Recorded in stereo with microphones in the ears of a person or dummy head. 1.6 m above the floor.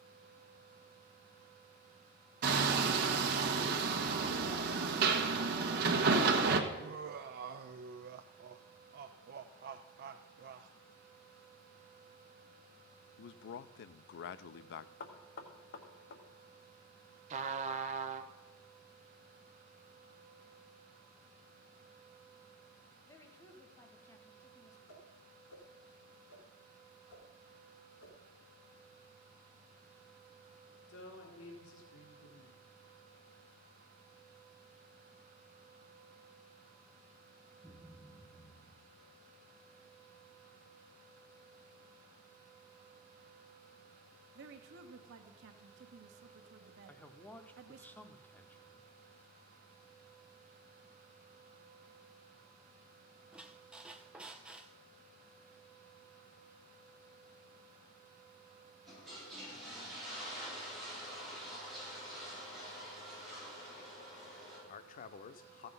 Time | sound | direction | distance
2.4 | hammering | 60° right (ahead or behind) | 1.3 m
6.7 | laughter | 60° right (ahead or behind) | 0.6 m
13.2 | a man speaking | 65° left (ahead or behind) | 0.5 m
15.0 | knocking | 65° left (ahead or behind) | 1.5 m
17.3 | a trumpet | 45° right (ahead or behind) | 0.8 m
23.1 | a woman speaking | 15° left (ahead or behind) | 2.0 m
24.9 | a whoosh | 80° left | 4.5 m
30.9 | a woman speaking | 85° left | 4 m
37.6 | a thud | 5° left (ahead or behind) | 6.5 m
44.4 | a woman speaking | 70° right (ahead or behind) | 1.2 m
46.9 | a man speaking | 10° left (ahead or behind) | 0.6 m
53.3 | a squeak | 5° right (ahead or behind) | 0.8 m
58.9 | a toilet flushing | centre (ahead or behind) | 7 m
64.7 | a man speaking | 50° left (ahead or behind) | 0.8 m